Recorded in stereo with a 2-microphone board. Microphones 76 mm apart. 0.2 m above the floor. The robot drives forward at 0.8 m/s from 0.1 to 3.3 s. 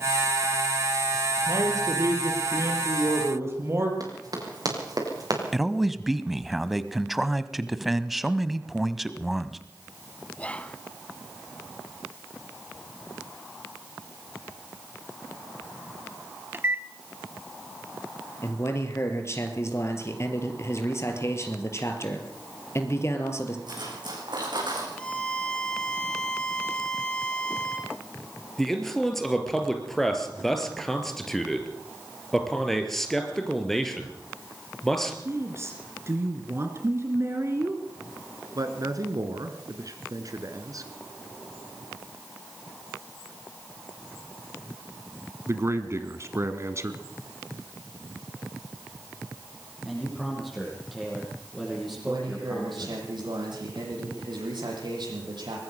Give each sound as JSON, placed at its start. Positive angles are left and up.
{"t": 1.5, "sound": "a man speaking", "side_deg": -45, "distance_m": 5.0}
{"t": 4.0, "sound": "running footsteps", "side_deg": -55, "distance_m": 8.5}
{"t": 5.5, "sound": "a man speaking", "side_deg": 0, "distance_m": 1.0}
{"t": 10.4, "sound": "whispering", "side_deg": 20, "distance_m": 1.2}
{"t": 16.5, "sound": "a microwave", "side_deg": -30, "distance_m": 1.0}
{"t": 18.4, "sound": "a man speaking", "side_deg": 35, "distance_m": 3.5}
{"t": 23.7, "sound": "cutlery clinking", "side_deg": -80, "distance_m": 8.5}
{"t": 25.0, "sound": "a violin", "side_deg": 10, "distance_m": 4.5}
{"t": 28.6, "sound": "a man speaking", "side_deg": 5, "distance_m": 3.5}
{"t": 35.2, "sound": "a woman speaking", "side_deg": -35, "distance_m": 2.5}
{"t": 38.5, "sound": "a man speaking", "side_deg": -50, "distance_m": 2.5}
{"t": 45.5, "sound": "a man speaking", "side_deg": -40, "distance_m": 1.4}
{"t": 49.9, "sound": "a man speaking", "side_deg": 0, "distance_m": 7.0}
{"t": 51.9, "sound": "a man speaking", "side_deg": -75, "distance_m": 8.5}